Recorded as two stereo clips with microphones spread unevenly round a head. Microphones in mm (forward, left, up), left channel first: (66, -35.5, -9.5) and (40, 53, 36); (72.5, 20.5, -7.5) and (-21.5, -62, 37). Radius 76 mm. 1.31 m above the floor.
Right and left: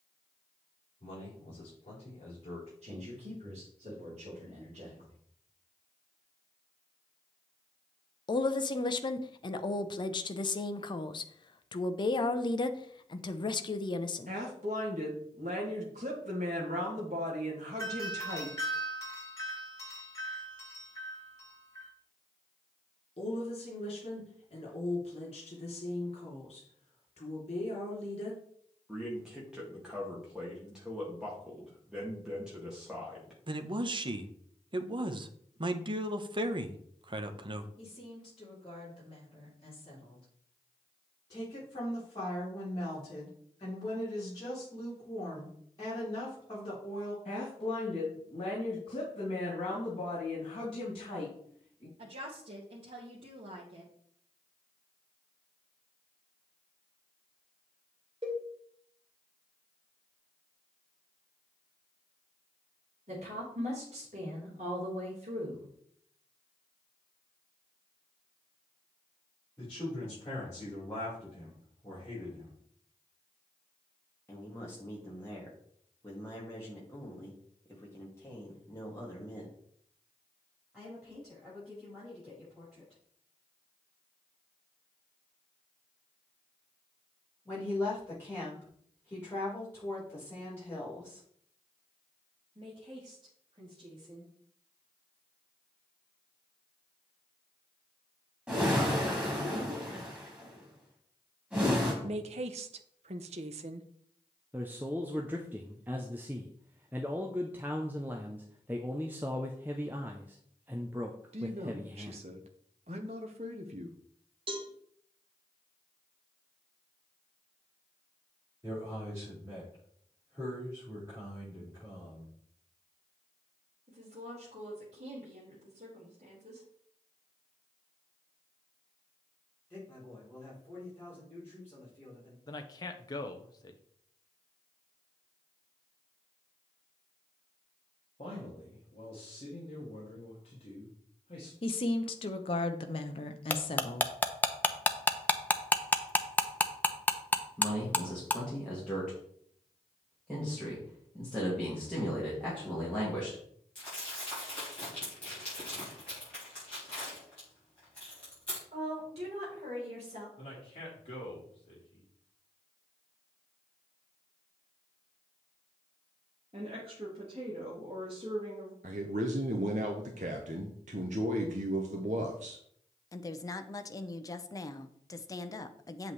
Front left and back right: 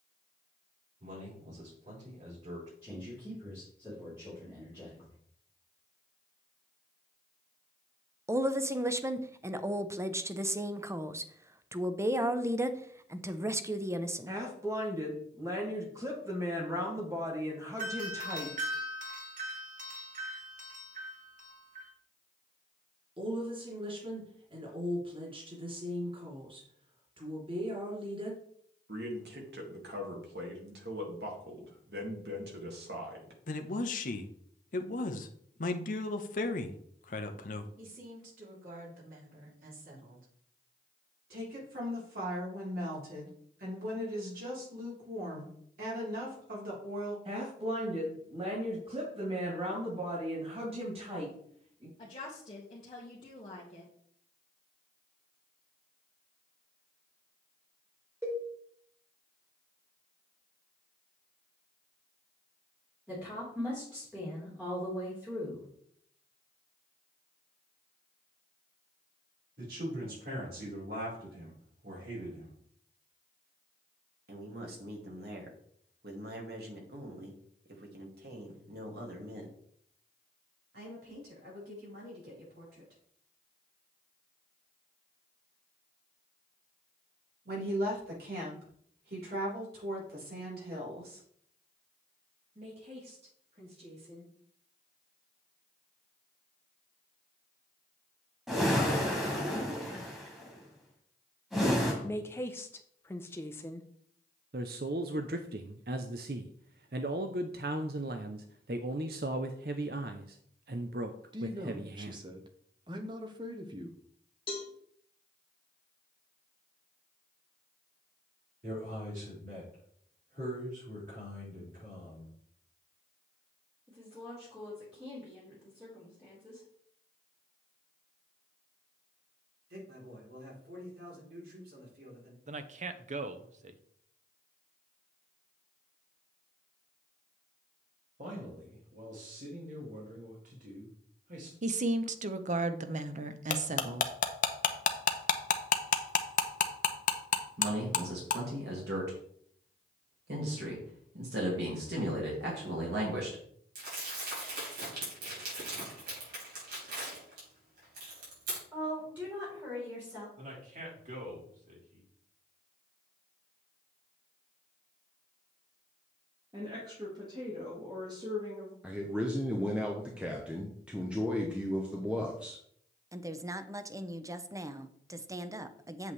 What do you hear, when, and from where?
1.0 s a man speaking: 115° right, 4 m
2.8 s a man speaking: 145° left, 4 m
8.3 s a woman speaking: 65° right, 0.8 m
14.3 s a woman speaking: 145° left, 2 m
17.8 s a doorbell: 115° right, 2 m
23.2 s a woman speaking: 90° right, 3 m
28.9 s a man speaking: 165° right, 2 m
33.5 s a man speaking: 70° left, 0.9 m
37.8 s a woman speaking: 125° right, 3 m
41.3 s a woman speaking: 130° right, 4 m
47.2 s a woman speaking: 95° right, 3 m
52.0 s a woman speaking: 95° left, 1.7 m
58.2 s a cowbell: 150° left, 2.5 m
63.1 s a woman speaking: 140° left, 4 m
69.6 s a man speaking: 150° right, 4.5 m
74.3 s a man speaking: 140° right, 2 m
80.7 s a woman speaking: 165° right, 5.5 m
87.5 s a woman speaking: 150° right, 4.5 m
92.5 s a woman speaking: 170° left, 3.5 m
98.5 s a whoosh: 155° left, 1.5 m
102.0 s a woman speaking: 120° left, 0.6 m
104.5 s a man speaking: 170° right, 0.6 m
111.3 s a man speaking: 155° left, 0.9 m
114.5 s a cowbell: 105° left, 1.8 m
118.6 s a man speaking: straight behind, 5 m
123.9 s a woman speaking: 140° left, 4 m
129.7 s a man speaking: 150° right, 3.5 m
132.5 s a man speaking: 100° right, 0.8 m
138.2 s a man speaking: 120° right, 1.7 m
141.6 s a woman speaking: 105° right, 0.8 m
143.5 s cutlery clinking: 10° left, 0.9 m
147.6 s a man speaking: 150° right, 2.5 m
153.8 s crumpling: 160° right, 5 m
158.7 s a woman speaking: 145° left, 4 m
160.4 s a man speaking: 115° right, 3.5 m
166.5 s a woman speaking: 160° left, 1.7 m
168.8 s a man speaking: 130° left, 0.9 m
173.1 s a woman speaking: 65° right, 0.8 m